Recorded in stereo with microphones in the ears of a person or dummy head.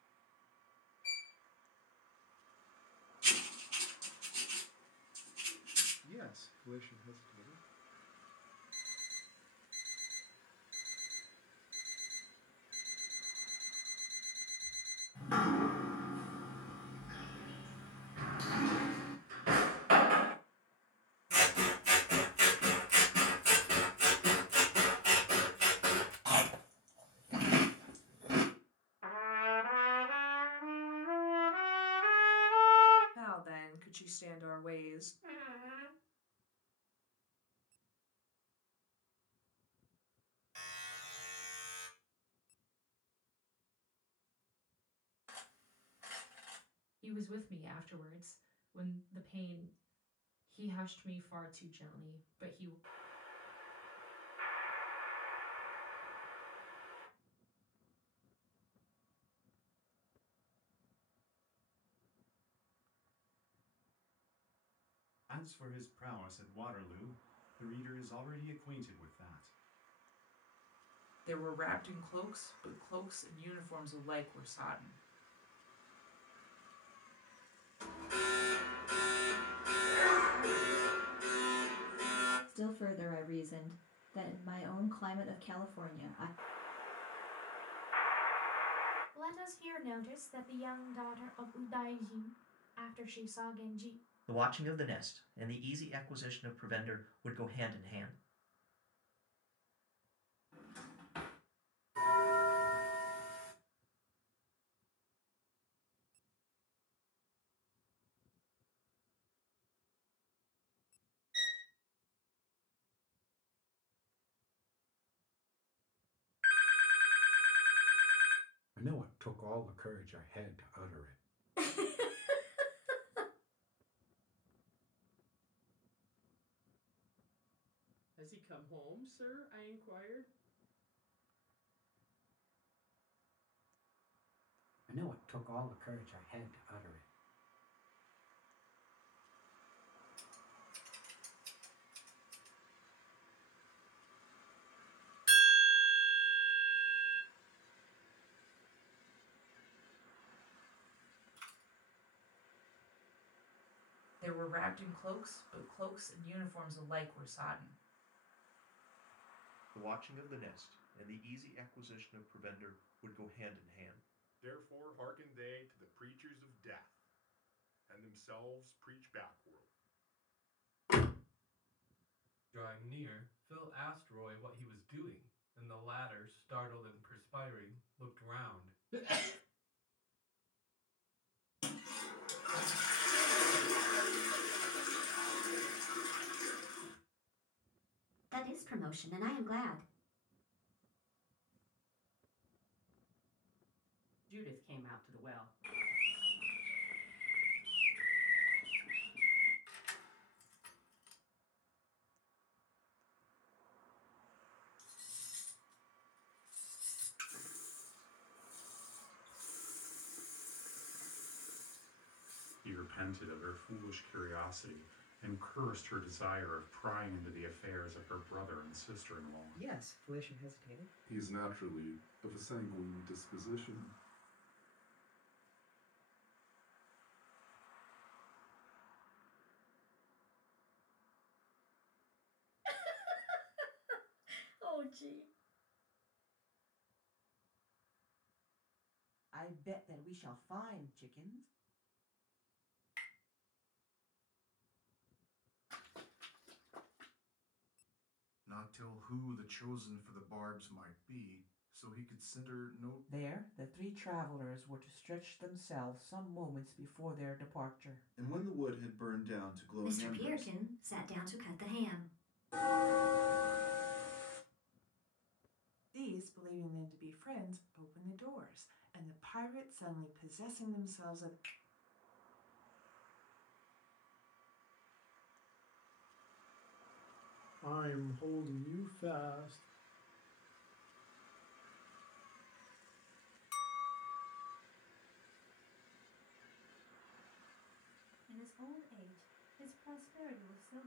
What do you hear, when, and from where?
1.0 s a violin: 10° left (ahead or behind), 1.1 m
3.2 s writing: 75° right (ahead or behind), 1.1 m
6.0 s a man speaking: 70° right (ahead or behind), 0.9 m
8.7 s an alarm clock: 15° right (ahead or behind), 0.8 m
15.2 s dripping: 10° left (ahead or behind), 1.0 m
18.2 s a drawer: 50° right (ahead or behind), 0.5 m
21.3 s scissors: 35° right (ahead or behind), 0.8 m
26.2 s chewing: 30° right (ahead or behind), 0.5 m
29.0 s a trumpet: 35° right (ahead or behind), 1.6 m
33.1 s a woman speaking: 60° left (ahead or behind), 0.6 m
35.2 s a squeak: 40° right (ahead or behind), 0.6 m
40.5 s a buzzer: 30° right (ahead or behind), 1.7 m
45.3 s cutlery clinking: 15° right (ahead or behind), 0.6 m
47.0 s a woman speaking: 35° right (ahead or behind), 1.6 m
52.8 s an explosion: 70° right (ahead or behind), 1.1 m
65.3 s a man speaking: 25° left (ahead or behind), 1.3 m
71.3 s a woman speaking: 60° left (ahead or behind), 0.9 m
77.8 s an alarm: 35° right (ahead or behind), 1.4 m
82.5 s a woman speaking: 30° left (ahead or behind), 0.6 m
86.4 s an explosion: 15° left (ahead or behind), 0.7 m
89.2 s a woman speaking: 15° right (ahead or behind), 1.2 m
94.3 s a man speaking: 45° right (ahead or behind), 0.7 m
100.5 s a drawer: 5° left (ahead or behind), 1.3 m
102.0 s a bell: 50° right (ahead or behind), 1.6 m
111.3 s a violin: 65° right (ahead or behind), 1.3 m
116.4 s a phone ringing: 5° right (ahead or behind), 0.5 m
118.8 s a man speaking: 20° right (ahead or behind), 0.5 m
121.6 s a giggle: 10° left (ahead or behind), 1.0 m
128.2 s a woman speaking: 50° right (ahead or behind), 0.9 m
134.9 s a man speaking: 30° right (ahead or behind), 1.3 m
140.2 s scissors: 80° right, 1.0 m
145.3 s a bell: 25° right (ahead or behind), 0.8 m
151.4 s a dropped coin: 60° right (ahead or behind), 1.4 m
154.2 s a woman speaking: 30° right (ahead or behind), 1.6 m
159.8 s a man speaking: 35° right (ahead or behind), 0.6 m
164.4 s a man speaking: 65° right (ahead or behind), 0.6 m
170.9 s a door slam: 65° left (ahead or behind), 0.7 m
172.5 s a man speaking: 25° right (ahead or behind), 1.5 m
178.9 s a sneeze: 40° right (ahead or behind), 0.9 m
181.6 s a toilet flushing: 20° left (ahead or behind), 0.5 m
188.3 s a woman speaking: 50° right (ahead or behind), 0.9 m
194.3 s a woman speaking: 25° right (ahead or behind), 1.7 m
195.6 s a bird: 5° left (ahead or behind), 0.6 m
199.7 s keys jangling: 50° left (ahead or behind), 0.9 m
204.8 s cutlery clinking: 5° right (ahead or behind), 0.6 m
207.2 s a running tap: 15° right (ahead or behind), 0.7 m
212.6 s a man speaking: 65° right (ahead or behind), 1.0 m
219.5 s a man speaking: 35° right (ahead or behind), 1.5 m
221.1 s a man speaking: 70° right (ahead or behind), 1.2 m
232.7 s a giggle: 30° right (ahead or behind), 0.6 m
239.3 s a woman speaking: centre (ahead or behind), 1.3 m
243.0 s tapping: 35° left (ahead or behind), 1.2 m
245.7 s running footsteps: 25° right (ahead or behind), 2.0 m; by 247.1 s 30° left (ahead or behind), 1.3 m
248.5 s a man speaking: 85° right, 1.2 m
253.1 s a woman speaking: 5° right (ahead or behind), 0.6 m
258.2 s a man speaking: 70° left (ahead or behind), 0.9 m
259.8 s a woman speaking: 60° right (ahead or behind), 1.0 m
262.5 s a bell: 10° left (ahead or behind), 0.6 m
265.9 s a woman speaking: 80° right, 0.7 m
271.4 s a finger snap: 10° left (ahead or behind), 0.6 m
277.6 s a man speaking: 20° left (ahead or behind), 0.7 m
283.5 s a clink: 60° left (ahead or behind), 0.7 m
288.3 s a woman speaking: 30° right (ahead or behind), 1.8 m